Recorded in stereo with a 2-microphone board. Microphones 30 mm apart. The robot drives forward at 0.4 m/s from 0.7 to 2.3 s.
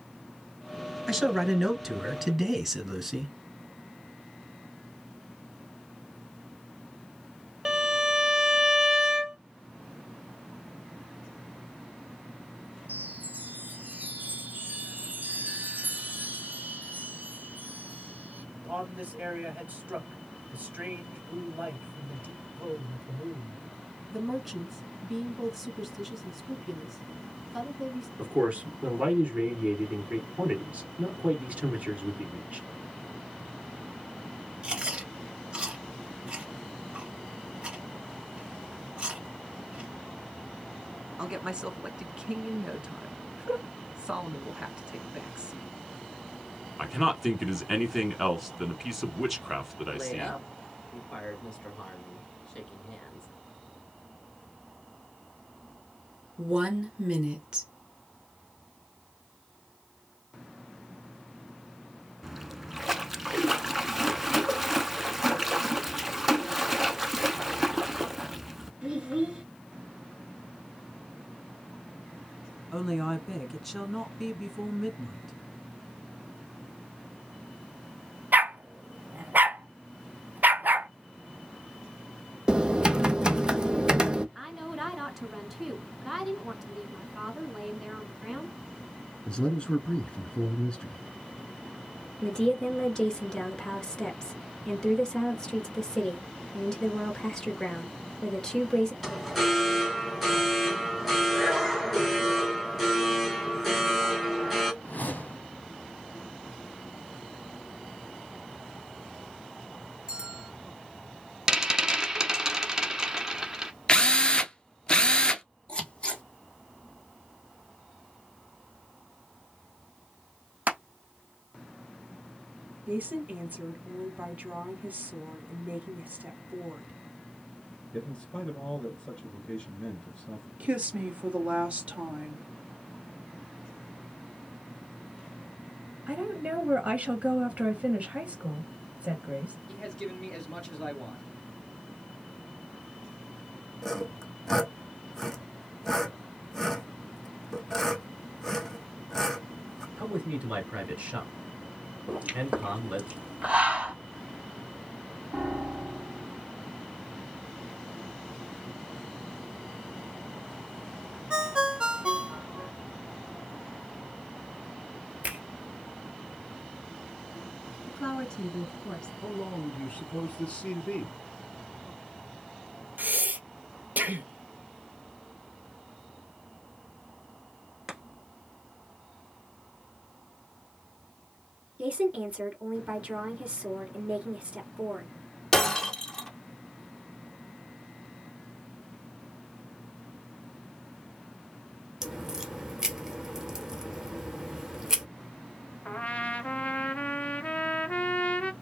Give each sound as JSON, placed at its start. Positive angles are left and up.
{"t": 1.1, "sound": "a man speaking", "side_deg": -5, "distance_m": 1.7}
{"t": 7.7, "sound": "a violin", "side_deg": -15, "distance_m": 0.6}
{"t": 12.9, "sound": "a chime", "side_deg": -70, "distance_m": 1.7}
{"t": 18.5, "sound": "a man speaking", "side_deg": -55, "distance_m": 2.5}
{"t": 24.1, "sound": "a woman speaking", "side_deg": -5, "distance_m": 1.4}
{"t": 28.2, "sound": "a man speaking", "side_deg": -45, "distance_m": 2.0}
{"t": 34.6, "sound": "chewing", "side_deg": -35, "distance_m": 2.5}
{"t": 41.2, "sound": "a woman speaking", "side_deg": -30, "distance_m": 1.1}
{"t": 46.8, "sound": "a man speaking", "side_deg": -5, "distance_m": 1.2}
{"t": 49.9, "sound": "a woman speaking", "side_deg": 25, "distance_m": 2.0}
{"t": 56.4, "sound": "a woman speaking", "side_deg": -25, "distance_m": 1.2}
{"t": 62.2, "sound": "a splash", "side_deg": -5, "distance_m": 0.6}
{"t": 68.8, "sound": "a child speaking", "side_deg": -30, "distance_m": 1.7}
{"t": 72.7, "sound": "a woman speaking", "side_deg": 5, "distance_m": 1.2}
{"t": 78.3, "sound": "a dog barking", "side_deg": -70, "distance_m": 0.8}
{"t": 82.5, "sound": "typing on a keyboard", "side_deg": -25, "distance_m": 0.8}
{"t": 84.3, "sound": "a woman speaking", "side_deg": 0, "distance_m": 1.5}
{"t": 89.3, "sound": "a man speaking", "side_deg": 25, "distance_m": 1.2}
{"t": 92.2, "sound": "a woman speaking", "side_deg": 25, "distance_m": 2.0}
{"t": 99.0, "sound": "an alarm", "side_deg": 0, "distance_m": 2.5}
{"t": 104.8, "sound": "a whoosh", "side_deg": 65, "distance_m": 1.2}
{"t": 110.1, "sound": "a bell", "side_deg": -25, "distance_m": 2.0}
{"t": 111.5, "sound": "a rattle", "side_deg": -20, "distance_m": 1.2}
{"t": 113.9, "sound": "a drill", "side_deg": 30, "distance_m": 0.8}
{"t": 115.7, "sound": "scissors", "side_deg": 35, "distance_m": 1.9}
{"t": 120.7, "sound": "crushing", "side_deg": -55, "distance_m": 1.2}
{"t": 122.9, "sound": "a woman speaking", "side_deg": -55, "distance_m": 2.5}
{"t": 127.9, "sound": "a man speaking", "side_deg": 30, "distance_m": 1.8}
{"t": 130.6, "sound": "a woman speaking", "side_deg": -45, "distance_m": 2.0}
{"t": 136.1, "sound": "a woman speaking", "side_deg": -45, "distance_m": 1.6}
{"t": 139.7, "sound": "a man speaking", "side_deg": 20, "distance_m": 2.5}
{"t": 143.8, "sound": "sawing", "side_deg": 10, "distance_m": 1.1}
{"t": 150.0, "sound": "a man speaking", "side_deg": -45, "distance_m": 2.5}
{"t": 152.1, "sound": "a pop", "side_deg": -50, "distance_m": 1.9}
{"t": 155.3, "sound": "a piano", "side_deg": -60, "distance_m": 1.7}
{"t": 161.3, "sound": "a ringtone", "side_deg": -30, "distance_m": 0.5}
{"t": 165.2, "sound": "a finger snap", "side_deg": -45, "distance_m": 2.0}
{"t": 167.9, "sound": "a woman speaking", "side_deg": 25, "distance_m": 1.2}
{"t": 169.2, "sound": "a man speaking", "side_deg": 45, "distance_m": 2.0}
{"t": 173.0, "sound": "breathing", "side_deg": -70, "distance_m": 0.8}
{"t": 177.9, "sound": "chopping", "side_deg": -10, "distance_m": 1.1}
{"t": 181.8, "sound": "a woman speaking", "side_deg": -40, "distance_m": 2.5}
{"t": 185.5, "sound": "breaking glass", "side_deg": 15, "distance_m": 2.0}
{"t": 192.0, "sound": "a crack", "side_deg": -15, "distance_m": 1.5}
{"t": 195.8, "sound": "a trumpet", "side_deg": 45, "distance_m": 0.5}